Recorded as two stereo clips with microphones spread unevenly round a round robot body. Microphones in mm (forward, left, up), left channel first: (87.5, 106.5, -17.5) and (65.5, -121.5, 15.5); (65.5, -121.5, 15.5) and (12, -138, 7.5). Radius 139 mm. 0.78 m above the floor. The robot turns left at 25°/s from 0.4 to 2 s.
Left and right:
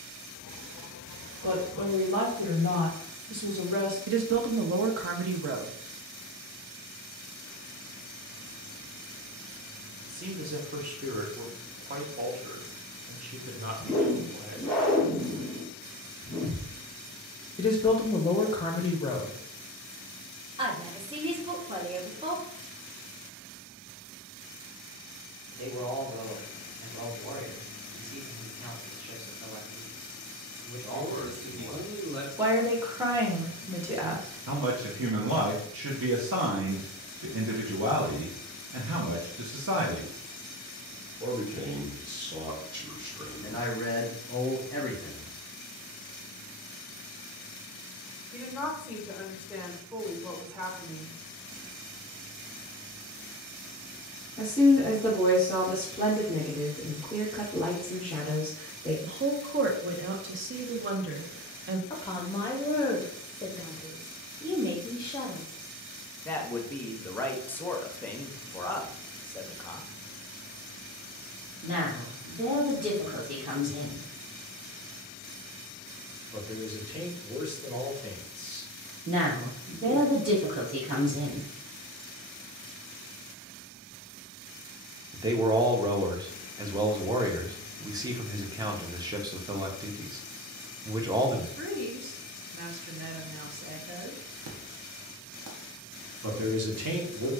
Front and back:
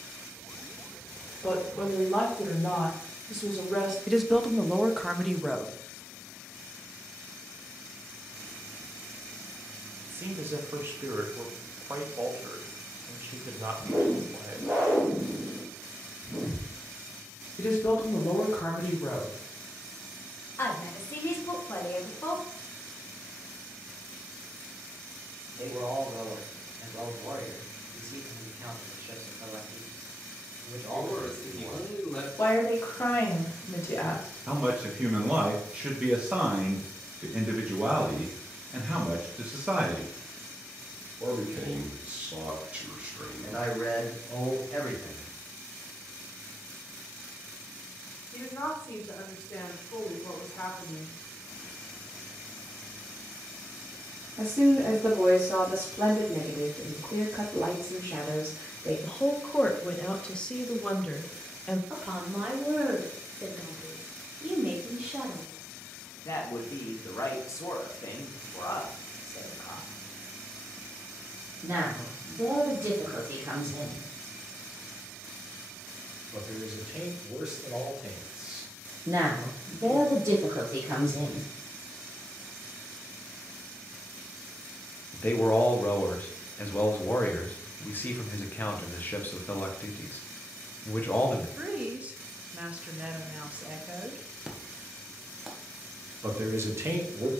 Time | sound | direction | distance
1.4 | a woman speaking | 60° right | 1.2 m
4.1 | a woman speaking | 80° right | 0.5 m
10.1 | a man speaking | 150° right | 0.5 m
13.8 | a whoosh | 160° left | 1.8 m
17.6 | a woman speaking | 40° left | 0.5 m
20.6 | a woman speaking | 25° right | 0.9 m
25.5 | a man speaking | 130° right | 1.0 m
30.9 | a man speaking | 55° right | 1.5 m
32.4 | a woman speaking | 15° right | 1.0 m
34.5 | a man speaking | 105° right | 0.7 m
41.2 | a man speaking | 165° right | 0.5 m
43.4 | a man speaking | 115° left | 1.0 m
48.3 | a woman speaking | 5° right | 1.1 m
54.4 | a woman speaking | 160° left | 1.8 m
59.0 | a woman speaking | 60° right | 0.7 m
61.9 | a woman speaking | 140° left | 0.5 m
66.2 | a man speaking | 10° left | 0.7 m
71.6 | a woman speaking | 170° right | 1.4 m
76.3 | a man speaking | 175° right | 0.8 m
79.0 | a woman speaking | 165° right | 1.9 m
85.1 | a man speaking | 20° right | 0.5 m
91.6 | a woman speaking | 125° right | 0.6 m
94.5 | an explosion | 80° right | 0.6 m
96.2 | a man speaking | 135° right | 0.8 m